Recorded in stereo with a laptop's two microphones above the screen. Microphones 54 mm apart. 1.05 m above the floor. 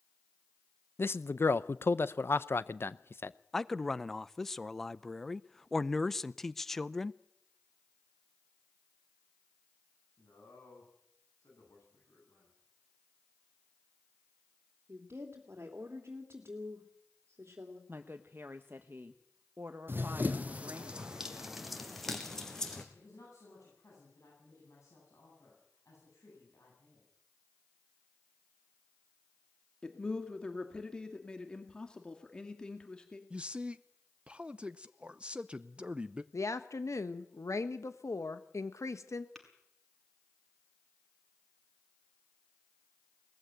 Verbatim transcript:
This is the girl who told us what Ostrog had done, he said. I could run an office or a library, or nurse and teach children. No, said the horsemaker at last. You did what I ordered you to do, said Shovel. My good Perry, said he. Order a fire and a drink. It is not so much a present that I permitted myself to offer as the tribute I pay. It moved with a rapidity that made it impossible for anything to escape. You see, politics are such a dirty bit. The afternoon, rainy before, increased in...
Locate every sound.
1.0 s a man speaking: 50° left (ahead or behind), 0.6 m
3.5 s a man speaking: 5° left (ahead or behind), 0.6 m
10.2 s a man speaking: 75° left (ahead or behind), 9.5 m
14.9 s a woman speaking: 45° right (ahead or behind), 3 m
17.9 s a woman speaking: 40° right (ahead or behind), 1.1 m
19.9 s running footsteps: 45° right (ahead or behind), 2 m; by 22.8 s 15° left (ahead or behind), 3.5 m
22.9 s a woman speaking: 75° left (ahead or behind), 10 m
29.8 s a man speaking: 20° left (ahead or behind), 2 m
33.3 s a man speaking: 20° right (ahead or behind), 0.7 m
36.3 s a woman speaking: 70° left (ahead or behind), 1.1 m
39.4 s tapping: 5° left (ahead or behind), 6.5 m